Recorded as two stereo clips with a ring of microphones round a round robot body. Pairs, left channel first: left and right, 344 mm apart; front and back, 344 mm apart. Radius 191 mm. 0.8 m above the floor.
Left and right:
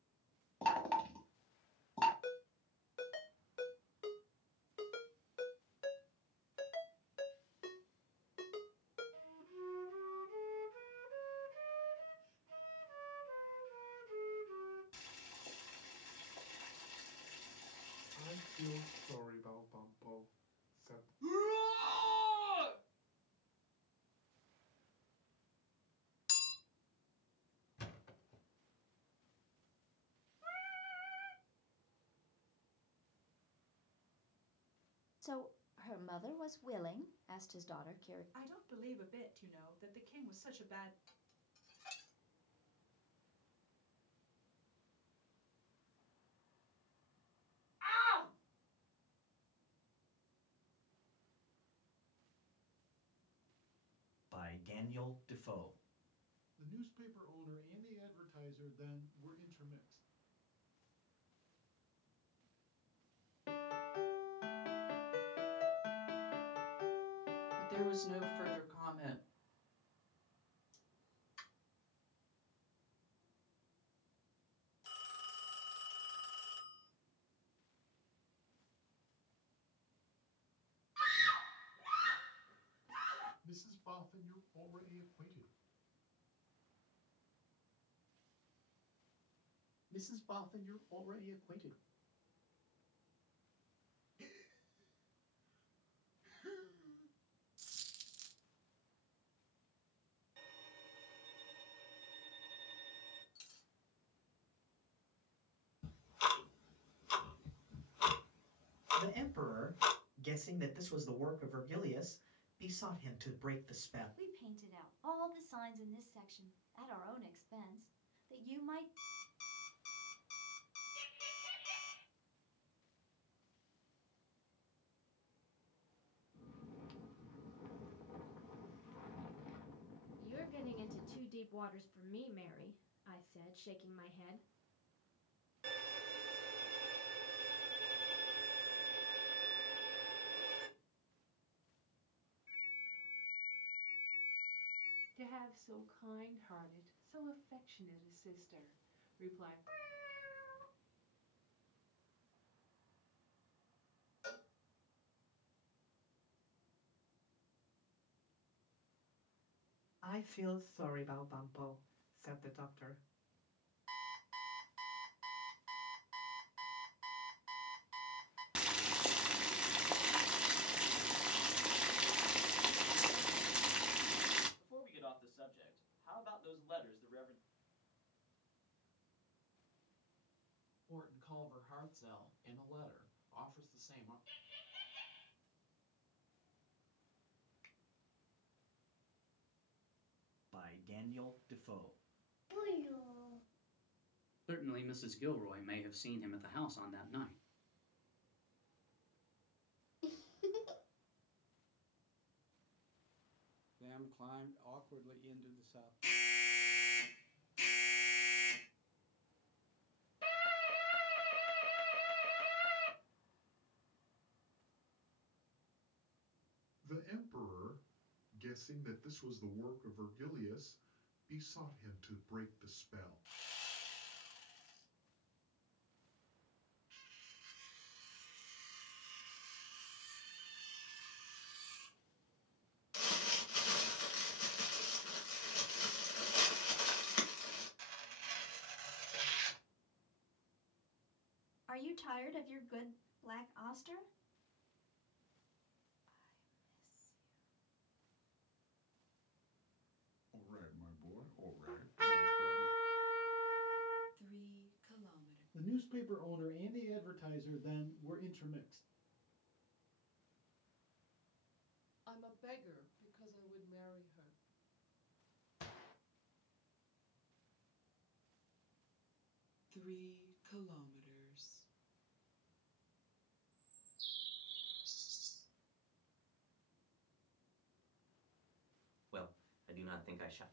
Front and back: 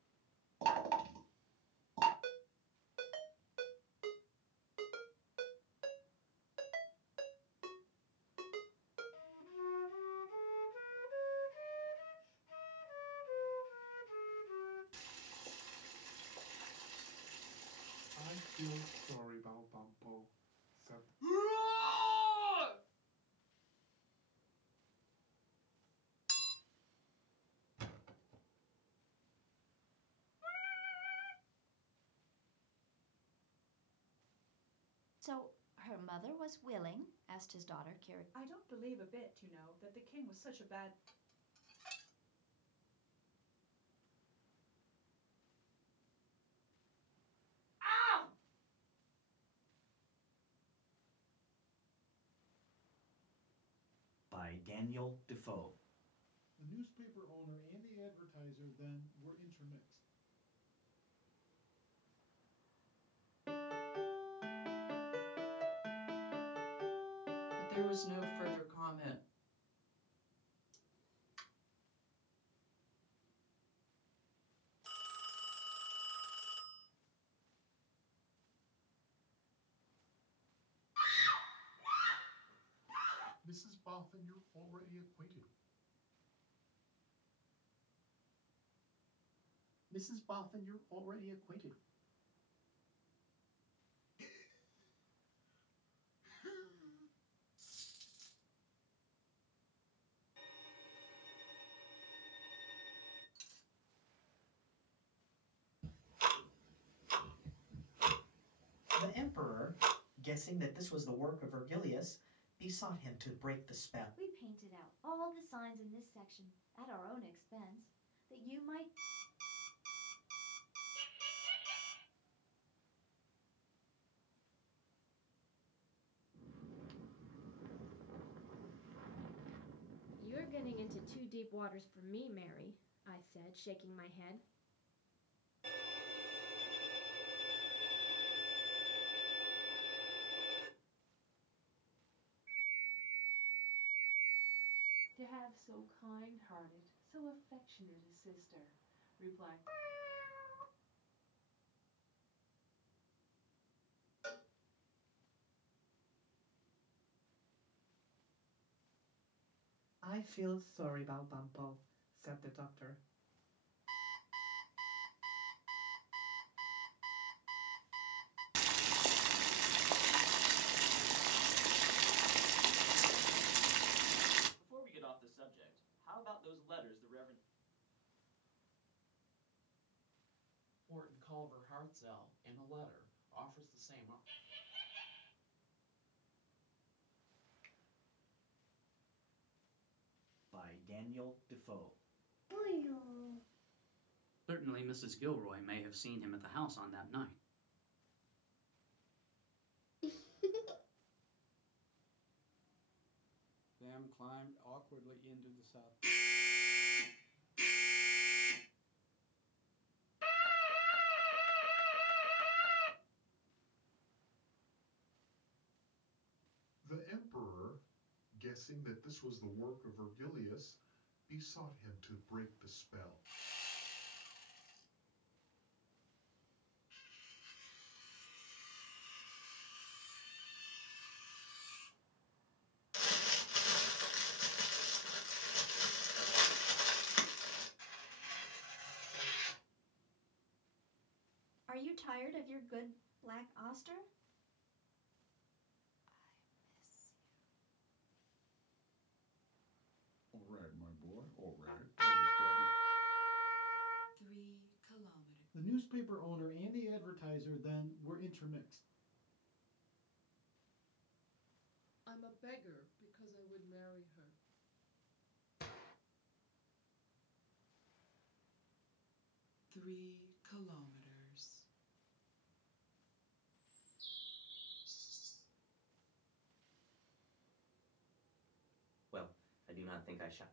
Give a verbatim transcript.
I feel sorry about Bumpo, except So her mother was willing? Asked his daughter, Carrie. I don't believe a bit, you know, that the king was such a bad... Ow! By Daniel Defoe. The newspaper owner and the advertiser then were intermixed. There was no further comment. Missus Boffin, you're already acquainted. Missus Boffin, you're already acquainted. The emperor, guessing that this was the work of Virgilius, besought him to break the spell. We painted out all the signs in this section at our own expense, that you might... You're getting into too deep waters for me, Mary, I said, shaking my head. To have so kind-hearted, so affectionate a sister, replied... I feel sorry about Bumpo, said the doctor. Before we get off the subject, how about those letters the Reverend Horton Culver Hartzell, in a letter, offers the same... By Daniel Defoe. Certainly Missus Gilroy may have seen him at the house on that night. Sam climbed awkwardly into the south. The emperor, guessing that this was the work of Virgilius, besought him to break the spell. Are you tired of your good black Oster? All right, my boy, all right. Three kilometers. The newspaper owner and the advertiser then were intermixed. I'm a beggar because I would marry her. Three kilometers. Well, I do not think I shall.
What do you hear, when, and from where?
0.6 s knocking: 175° left, 1.1 m
2.2 s a ringtone: 150° left, 1.1 m
9.1 s a flute: 35° right, 0.5 m
14.9 s boiling: 130° left, 2.5 m
18.1 s a man speaking: 110° left, 1.9 m
21.2 s a shout: 30° right, 2 m
26.3 s a bell: 90° left, 1.0 m
27.8 s a thud: 150° left, 1.0 m
30.4 s singing: straight ahead, 0.9 m
35.2 s a woman speaking: 170° left, 0.7 m
38.3 s a woman speaking: 95° right, 1.2 m
41.1 s dishes clattering: 90° left, 1.4 m
47.8 s a shout: 130° left, 2.5 m
54.3 s a man speaking: 85° left, 1.3 m
56.6 s a man speaking: 65° right, 1.0 m
63.5 s a piano: 90° left, 0.5 m
67.6 s a woman speaking: straight ahead, 1.4 m
70.7 s a pop: 90° left, 1.8 m
74.8 s a phone ringing: 90° left, 1.1 m
81.0 s a scream: straight ahead, 1.2 m
83.4 s a man speaking: 90° left, 3 m
89.9 s a man speaking: 105° left, 2 m
94.2 s a gasp: 5° right, 0.7 m
97.6 s a dropped coin: 90° right, 0.5 m
100.4 s a violin: 50° right, 0.5 m
103.3 s a dropped coin: 135° left, 1.5 m
105.8 s ticking: 115° left, 0.6 m
109.0 s a man speaking: 30° right, 1.9 m
114.2 s a woman speaking: 85° right, 0.9 m
119.0 s an alarm clock: 110° left, 0.9 m
121.0 s laughter: 125° left, 2.5 m
126.3 s snoring: 125° left, 0.9 m
130.2 s a woman speaking: 50° left, 0.5 m
135.6 s a violin: 115° right, 0.7 m
142.5 s a flute: 95° left, 2 m
145.2 s a woman speaking: 105° right, 1.3 m
149.7 s a cat meowing: 25° left, 1.3 m
154.2 s a cowbell: 95° left, 2.5 m
160.0 s a man speaking: 105° left, 1.7 m
163.9 s an alarm clock: 125° right, 1.0 m
168.6 s boiling: 175° right, 0.6 m
174.6 s a man speaking: 140° left, 1.9 m
180.9 s a woman speaking: 120° left, 2.5 m
184.3 s laughter: 125° left, 2.5 m
187.6 s a finger snap: 170° left, 1.0 m
190.5 s a man speaking: 100° right, 0.6 m
192.5 s a child speaking: 85° left, 1.0 m
194.5 s a man speaking: 145° left, 0.9 m
200.0 s a giggle: 60° left, 0.6 m
203.8 s a man speaking: 45° right, 0.5 m
206.0 s an alarm: 85° left, 2.5 m
210.2 s a scream: 20° left, 1.0 m
216.8 s a man speaking: 35° right, 1.8 m
223.2 s sawing: 65° left, 0.8 m
226.9 s cutlery clinking: 50° right, 0.6 m
232.9 s crumpling: 45° left, 0.8 m
237.8 s tearing paper: 65° right, 0.6 m
241.7 s a woman speaking: 130° left, 1.2 m
246.1 s whispering: 15° left, 0.7 m
250.3 s a man speaking: 75° left, 1.0 m
251.7 s a trumpet: 5° right, 0.9 m
254.2 s a woman speaking: 10° right, 1.2 m
255.5 s a man speaking: 20° left, 0.8 m
262.1 s a woman speaking: 60° left, 1.0 m
265.6 s a gunshot: 60° left, 0.6 m
269.7 s a woman speaking: 25° left, 0.8 m
273.5 s a bird: 85° right, 0.6 m
279.1 s a man speaking: 100° right, 1.2 m